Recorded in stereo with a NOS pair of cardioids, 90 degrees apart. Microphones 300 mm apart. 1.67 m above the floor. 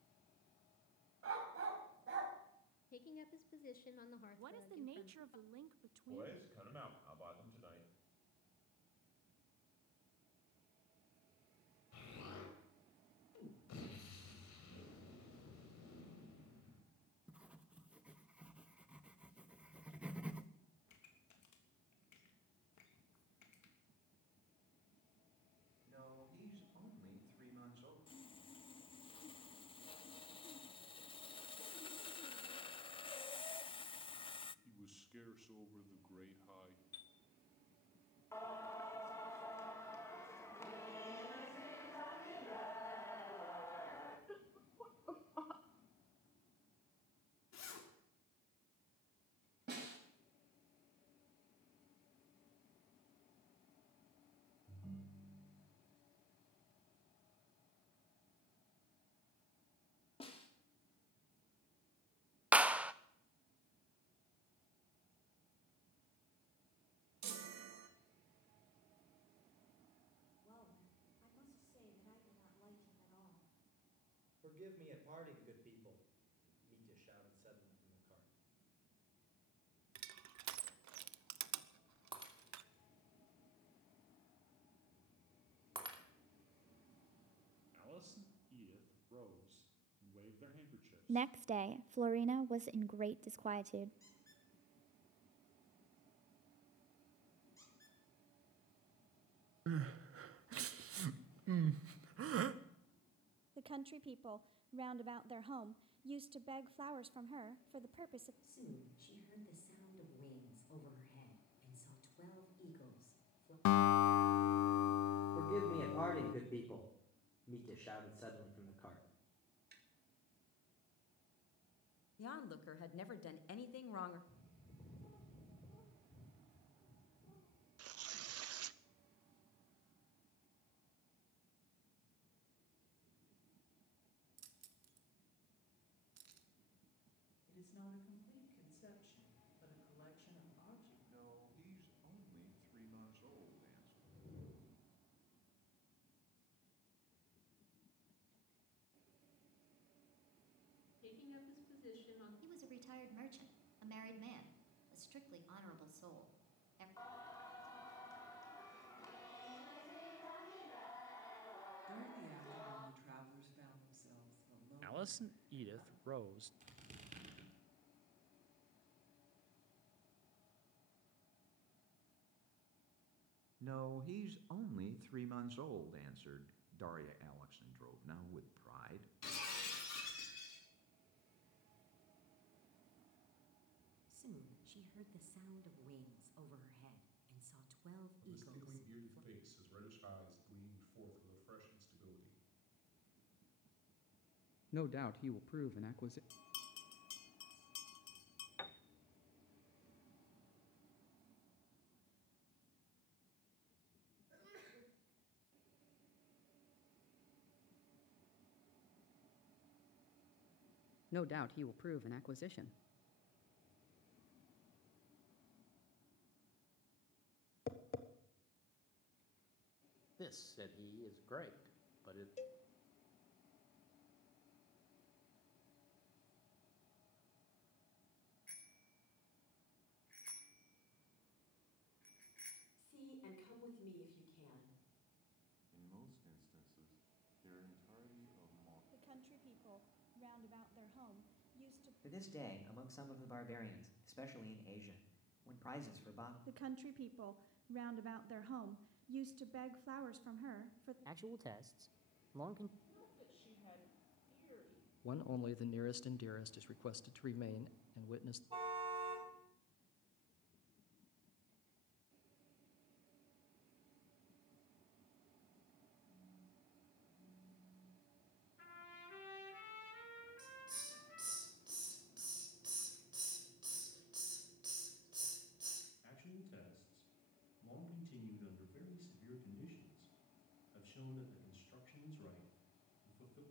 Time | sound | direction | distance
1.2 | a dog barking | 50° right | 5 m
2.9 | a woman speaking | 30° left | 1.2 m
4.4 | a woman speaking | 65° right | 0.8 m
6.1 | a man speaking | 10° right | 8 m
11.9 | an explosion | 70° left | 4.5 m
17.3 | writing | 5° right | 1.2 m
20.9 | a pop | 65° left | 3.5 m
25.9 | a man speaking | 35° right | 8 m
28.1 | sawing | 15° left | 0.5 m
34.6 | a man speaking | straight ahead | 3 m
36.9 | a chime | 60° left | 1.2 m
38.3 | singing | 10° left | 3 m
44.3 | laughter | 5° left | 1.6 m
47.5 | a zipper | 65° left | 3.5 m
49.7 | a snare drum | 35° right | 8 m
54.7 | a ringtone | straight ahead | 5.5 m
60.2 | a snare drum | 20° left | 3 m
62.5 | a clap | 5° right | 0.8 m
67.2 | a chime | 65° right | 2.5 m
70.4 | a woman speaking | 15° left | 7 m
74.4 | a man speaking | 25° right | 6 m
80.0 | crushing | 65° right | 0.9 m
82.1 | breaking glass | 20° right | 2.5 m
87.7 | a man speaking | 25° right | 2.5 m
91.1 | a woman speaking | 25° right | 0.6 m
94.0 | a squeak | 10° left | 6 m
99.7 | crying | 50° right | 0.9 m
103.6 | a woman speaking | 20° right | 0.7 m
108.4 | a woman speaking | 30° left | 6.5 m
113.7 | a guitar | 70° left | 0.8 m
115.3 | a man speaking | 10° left | 4 m
119.7 | tapping | 35° right | 3 m
122.2 | a woman speaking | 55° left | 1.9 m
124.3 | a bird | 20° left | 6 m
127.8 | tearing paper | 55° right | 0.6 m
134.4 | keys jangling | 60° right | 1.8 m
137.5 | a woman speaking | 35° left | 9 m
141.1 | a man speaking | 35° right | 3.5 m
144.0 | a whoosh | 25° left | 3 m
151.0 | a woman speaking | 50° left | 6.5 m
152.4 | a woman speaking | 65° right | 3 m
157.0 | singing | 10° left | 4.5 m
161.9 | a woman speaking | 40° right | 4 m
164.8 | a man speaking | 40° right | 0.5 m
166.6 | a squeak | 25° right | 3 m
173.6 | a man speaking | 60° right | 1.0 m
179.2 | breaking glass | 55° left | 8 m
184.1 | a woman speaking | 55° right | 2.5 m
188.2 | a man speaking | 60° right | 6.5 m
194.7 | a man speaking | 35° left | 0.7 m
196.3 | a bell | 70° left | 1.1 m
198.6 | a piano | 5° left | 0.8 m
204.3 | a sneeze | 40° right | 6 m
211.1 | a man speaking | 40° left | 0.7 m
217.7 | tapping | 30° left | 1.2 m
220.2 | a man speaking | 10° left | 2.0 m
222.4 | a cowbell | 25° left | 0.9 m
228.5 | a bicycle bell | 5° left | 5.5 m
232.8 | a woman speaking | 60° left | 7.5 m
235.7 | a man speaking | 15° right | 3.5 m
238.9 | a woman speaking | 20° right | 1.7 m
242.0 | a man speaking | 10° left | 4 m
246.5 | a woman speaking | 50° right | 0.9 m
251.1 | a man speaking | 15° right | 1.0 m
252.8 | a woman speaking | 20° left | 8 m
255.0 | a man speaking | 55° left | 1.0 m
258.5 | a car horn | 20° right | 5.5 m
266.1 | a phone buzzing | 65° left | 5.5 m
268.6 | a trumpet | 40° left | 8 m
270.4 | a hiss | 15° right | 5.5 m
276.0 | a man speaking | 40° left | 9.5 m